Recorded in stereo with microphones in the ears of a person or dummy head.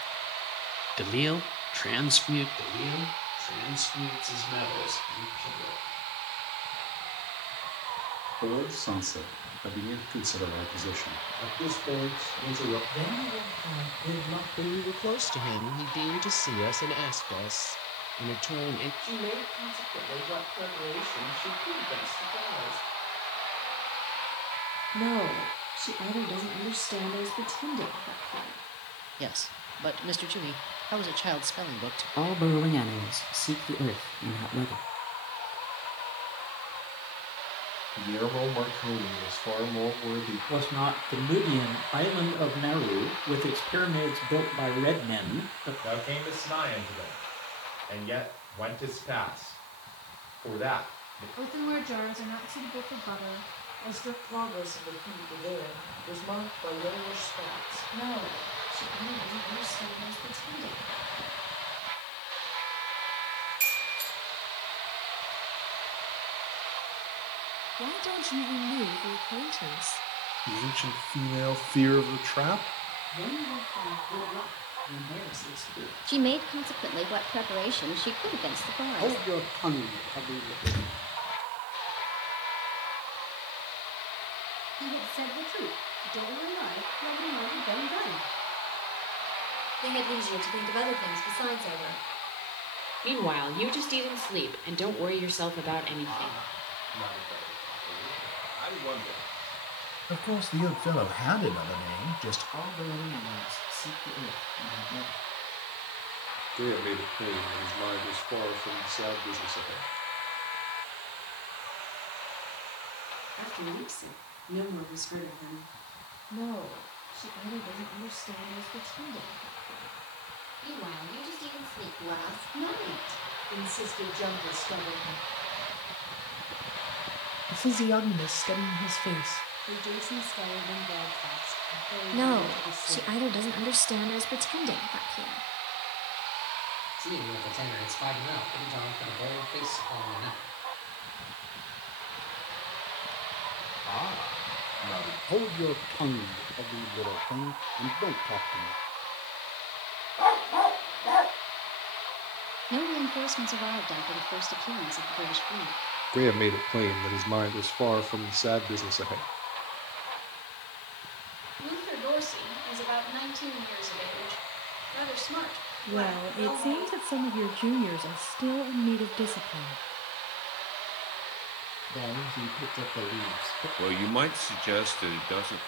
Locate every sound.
1.0 s a man speaking: centre (ahead or behind), 0.5 m
2.6 s a man speaking: 35° right (ahead or behind), 5 m
8.4 s a man speaking: 50° right (ahead or behind), 2 m
11.4 s a man speaking: 30° right (ahead or behind), 4.5 m
12.9 s a woman speaking: 30° right (ahead or behind), 6 m
14.6 s a woman speaking: 45° left (ahead or behind), 0.5 m
19.0 s a woman speaking: 25° right (ahead or behind), 5.5 m
24.9 s a woman speaking: 25° right (ahead or behind), 1.1 m
29.2 s a man speaking: 45° right (ahead or behind), 0.7 m
32.2 s a man speaking: 5° left (ahead or behind), 0.5 m
38.0 s a man speaking: 5° left (ahead or behind), 1.6 m
40.5 s a man speaking: 20° right (ahead or behind), 1.3 m
45.8 s a man speaking: 15° right (ahead or behind), 3 m
51.4 s a woman speaking: 75° right (ahead or behind), 1.8 m
54.2 s a woman speaking: 15° right (ahead or behind), 3 m
57.9 s a woman speaking: 5° right (ahead or behind), 3 m
63.6 s a chime: 65° right (ahead or behind), 4.5 m
67.8 s a woman speaking: 70° right (ahead or behind), 0.8 m
70.5 s a man speaking: 40° right (ahead or behind), 1.0 m
73.1 s a woman speaking: centre (ahead or behind), 4 m
76.1 s a woman speaking: 30° right (ahead or behind), 0.8 m
79.0 s a man speaking: 15° right (ahead or behind), 1.1 m
80.6 s a thud: centre (ahead or behind), 1.4 m
84.8 s a woman speaking: 75° right (ahead or behind), 2.5 m
89.8 s a woman speaking: 85° right, 4.5 m
93.0 s a woman speaking: 10° right (ahead or behind), 1.7 m
96.1 s a man speaking: 60° right (ahead or behind), 3.5 m
100.1 s a man speaking: 50° left (ahead or behind), 0.6 m
102.5 s a man speaking: 10° left (ahead or behind), 2 m
106.6 s a man speaking: 25° right (ahead or behind), 1.6 m
113.4 s a woman speaking: 75° right (ahead or behind), 3.5 m
116.3 s a woman speaking: 10° left (ahead or behind), 3 m
120.6 s a woman speaking: centre (ahead or behind), 4.5 m
122.0 s a woman speaking: 45° right (ahead or behind), 4.5 m
127.5 s a woman speaking: 45° left (ahead or behind), 0.6 m
129.7 s a woman speaking: 35° right (ahead or behind), 1.3 m
132.1 s a woman speaking: 60° right (ahead or behind), 0.9 m
137.0 s a man speaking: 70° right (ahead or behind), 4 m
143.9 s a man speaking: 20° left (ahead or behind), 1.2 m
145.3 s a man speaking: 30° left (ahead or behind), 0.5 m
150.2 s a dog barking: 15° left (ahead or behind), 1.2 m
152.7 s a woman speaking: 25° right (ahead or behind), 0.8 m
156.1 s a man speaking: 15° right (ahead or behind), 0.7 m
161.6 s a woman speaking: 60° right (ahead or behind), 3.5 m
165.9 s a woman speaking: 30° right (ahead or behind), 0.6 m
171.9 s a man speaking: 30° left (ahead or behind), 1.2 m
173.8 s a man speaking: 45° right (ahead or behind), 0.8 m